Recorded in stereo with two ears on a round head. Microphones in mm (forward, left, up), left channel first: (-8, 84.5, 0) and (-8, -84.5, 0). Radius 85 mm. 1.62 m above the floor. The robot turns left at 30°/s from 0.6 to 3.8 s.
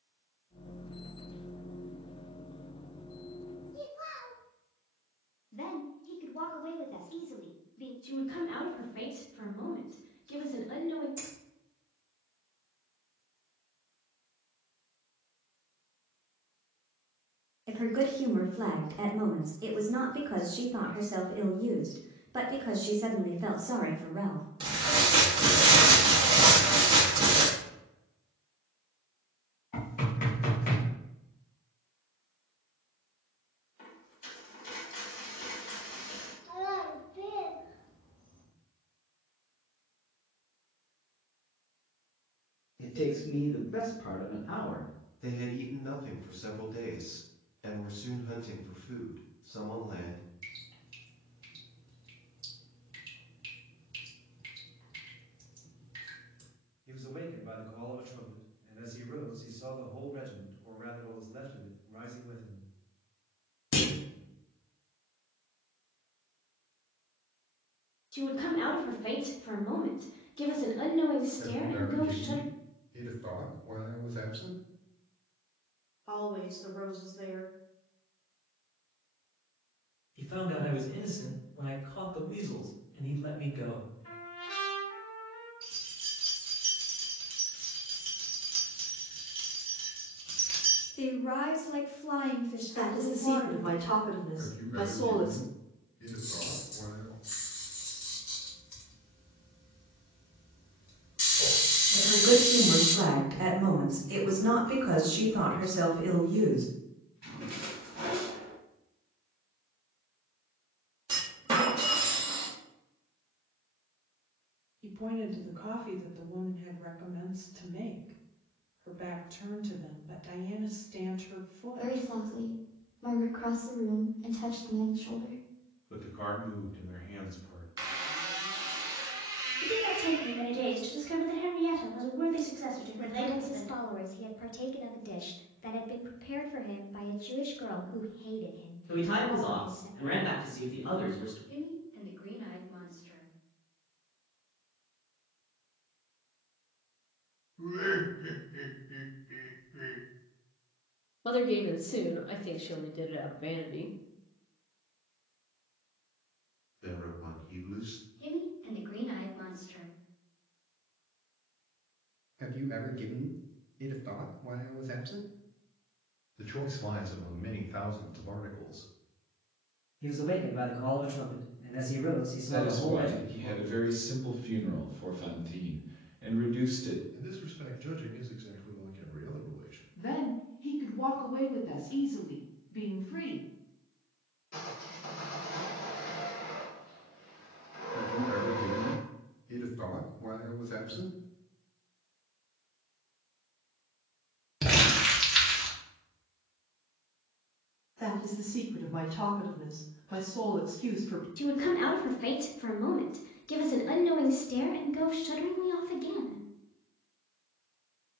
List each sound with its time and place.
3.7 s a child speaking: 20° left (ahead or behind), 1.3 m
5.5 s a woman speaking: 40° left (ahead or behind), 0.5 m
8.0 s a woman speaking: 65° left (ahead or behind), 1.1 m
11.2 s a finger snap: 10° right (ahead or behind), 0.9 m
17.7 s a woman speaking: 20° right (ahead or behind), 0.7 m
24.6 s tearing paper: 25° right (ahead or behind), 0.6 m
29.7 s knocking: 45° left (ahead or behind), 0.9 m
33.8 s a dropped coin: 45° left (ahead or behind), 1.9 m
36.4 s a child speaking: 50° left (ahead or behind), 1.3 m
42.8 s a man speaking: 70° left (ahead or behind), 0.6 m
45.2 s a man speaking: 65° left (ahead or behind), 1.2 m
50.4 s dripping: 25° right (ahead or behind), 1.3 m
56.9 s a man speaking: 30° right (ahead or behind), 1.2 m
63.7 s a clunk: 75° left (ahead or behind), 0.5 m
68.1 s a woman speaking: 25° left (ahead or behind), 0.8 m
71.4 s a man speaking: 25° right (ahead or behind), 1.1 m
76.1 s a woman speaking: centre (ahead or behind), 0.8 m
80.2 s a man speaking: 80° left, 1.9 m
84.0 s a trumpet: 30° left (ahead or behind), 1.9 m
85.6 s keys jangling: 30° right (ahead or behind), 0.8 m
91.0 s a woman speaking: 35° left (ahead or behind), 0.6 m
92.8 s a woman speaking: 85° left, 1.5 m
94.4 s a man speaking: 75° left (ahead or behind), 1.8 m
96.1 s a camera shutter: 85° left, 1.7 m
101.9 s a woman speaking: 60° right (ahead or behind), 1.1 m
107.2 s a splash: 50° right (ahead or behind), 1.2 m
111.1 s a clunk: 25° right (ahead or behind), 0.6 m
114.8 s a woman speaking: 35° right (ahead or behind), 1.0 m
121.8 s a woman speaking: 25° left (ahead or behind), 1.2 m
125.9 s a man speaking: 45° left (ahead or behind), 1.0 m
127.8 s a squeak: 20° right (ahead or behind), 0.5 m
129.6 s a woman speaking: 55° right (ahead or behind), 1.3 m
133.0 s a woman speaking: 50° left (ahead or behind), 0.6 m
138.9 s a man speaking: 70° left (ahead or behind), 1.0 m
141.5 s a woman speaking: 85° left, 1.9 m
147.6 s laughter: 85° left, 1.6 m
151.2 s a woman speaking: 30° left (ahead or behind), 0.5 m
156.8 s a man speaking: 70° left (ahead or behind), 1.5 m
158.2 s a woman speaking: 80° left, 1.8 m
162.4 s a man speaking: 50° right (ahead or behind), 0.6 m
166.4 s a man speaking: 55° left (ahead or behind), 1.1 m
170.0 s a man speaking: 35° left (ahead or behind), 1.9 m
172.5 s a man speaking: 55° right (ahead or behind), 1.4 m
177.1 s a man speaking: 50° right (ahead or behind), 0.8 m
180.0 s a woman speaking: 60° left (ahead or behind), 0.6 m
184.5 s sawing: 50° left (ahead or behind), 1.8 m
187.9 s a man speaking: 80° left, 1.3 m
194.6 s crumpling: centre (ahead or behind), 0.8 m
198.0 s a woman speaking: 15° left (ahead or behind), 1.3 m
201.4 s a woman speaking: 50° left (ahead or behind), 0.6 m